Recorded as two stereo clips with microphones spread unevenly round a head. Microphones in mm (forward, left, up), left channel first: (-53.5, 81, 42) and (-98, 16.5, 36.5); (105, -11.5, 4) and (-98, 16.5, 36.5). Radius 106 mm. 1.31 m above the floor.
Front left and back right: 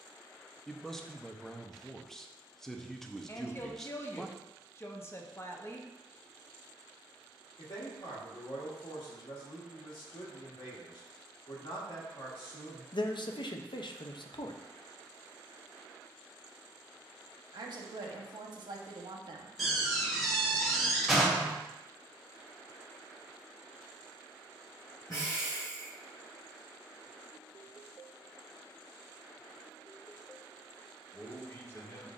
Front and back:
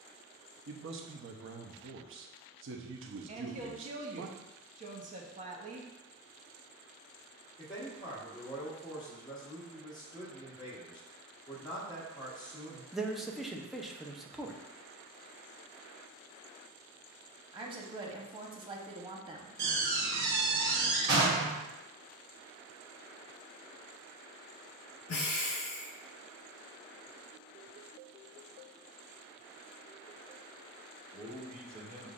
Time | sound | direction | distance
0.7 | a man speaking | 140° left | 0.7 m
3.3 | a woman speaking | 115° left | 0.9 m
7.6 | a man speaking | 60° left | 1.6 m
12.9 | a man speaking | 80° left | 0.5 m
17.5 | a woman speaking | 120° right | 0.8 m
19.6 | a door slam | 145° left | 1.1 m
25.1 | breathing | 10° right | 0.9 m
31.1 | a man speaking | 115° left | 1.3 m